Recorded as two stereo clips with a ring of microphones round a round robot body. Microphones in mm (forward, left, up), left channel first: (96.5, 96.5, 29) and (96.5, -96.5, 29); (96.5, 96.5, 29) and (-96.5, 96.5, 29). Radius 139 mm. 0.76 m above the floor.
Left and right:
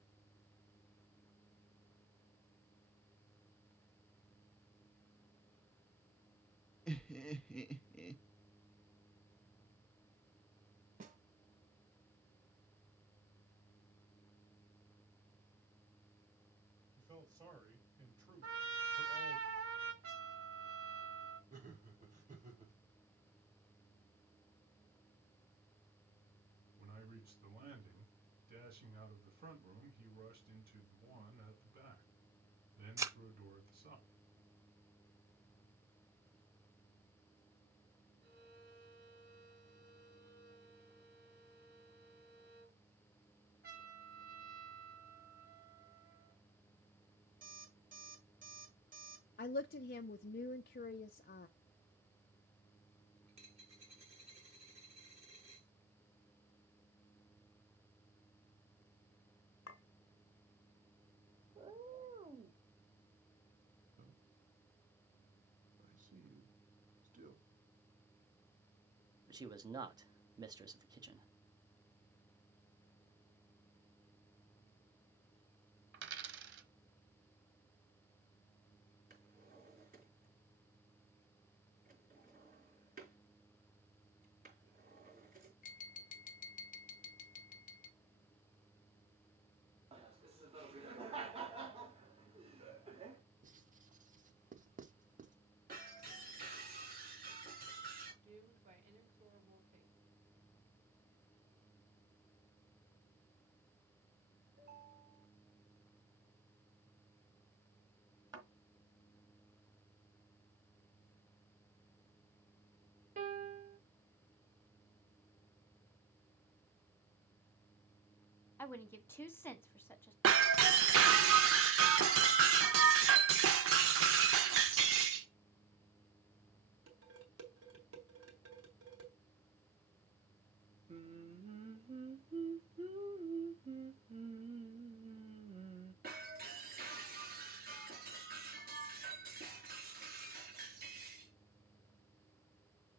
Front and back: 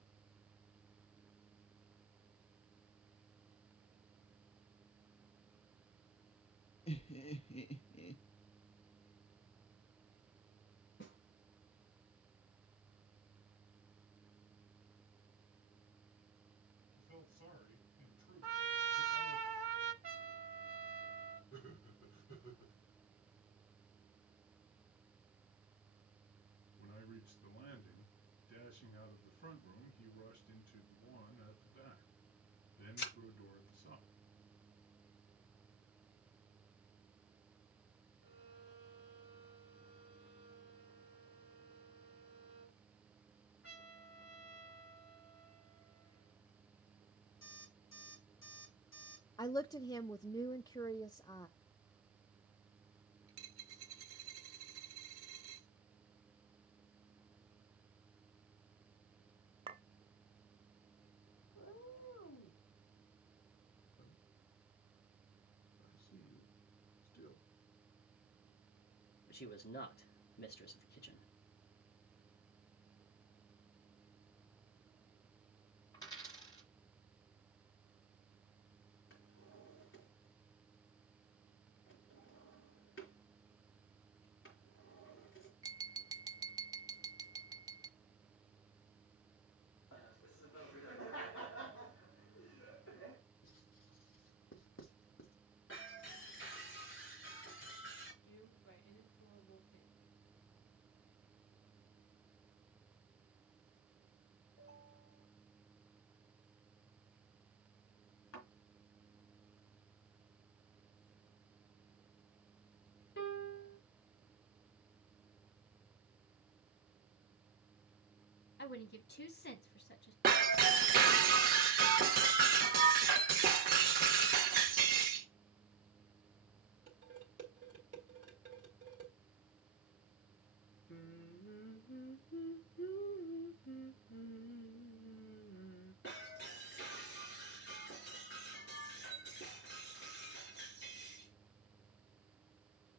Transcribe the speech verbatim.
felt sorry, in truth, for all... When I reached the landing, dashing out of the front room, he rushed into one at the back, then through a door at the side. I looked at him with new and curious eyes. She was not mistress of the kitchen. I wouldn't give two cents for such a...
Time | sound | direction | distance
6.9 | laughter | 5° left | 0.6 m
11.0 | a snare drum | 45° right | 1.0 m
17.0 | a man speaking | 20° right | 3 m
18.4 | a trumpet | 135° right | 1.5 m
20.0 | a trumpet | 115° right | 1.7 m
21.5 | laughter | 40° right | 5.5 m
26.8 | a man speaking | 55° right | 4.5 m
33.0 | a thud | 20° right | 0.7 m
38.2 | a violin | 55° right | 5 m
43.6 | a trumpet | 50° right | 3.5 m
47.4 | an alarm clock | 45° right | 3 m
49.4 | a woman speaking | 70° left | 0.5 m
53.3 | a dropped coin | 160° right | 0.9 m
59.7 | a clink | 120° left | 1.0 m
61.5 | a cat meowing | 25° right | 1.3 m
64.0 | a man speaking | 45° right | 1.7 m
69.3 | a man speaking | 25° right | 1.4 m
75.9 | a dropped coin | 75° right | 1.1 m
79.1 | a drawer | 45° right | 5 m
85.6 | tapping | 115° left | 0.7 m
89.9 | laughter | 30° right | 2.0 m
93.4 | writing | 40° right | 1.0 m
95.7 | breaking glass | 50° right | 5 m
98.2 | a woman speaking | 40° right | 4.5 m
104.6 | a ringtone | 55° right | 3.5 m
108.3 | a thud | 20° right | 3.5 m
113.2 | a piano | 45° right | 2 m
118.6 | a woman speaking | 10° left | 1.5 m
120.2 | breaking glass | 120° right | 0.7 m
126.9 | dishes clattering | 115° right | 2 m
130.9 | singing | 30° right | 1.5 m
136.0 | breaking glass | 50° right | 4 m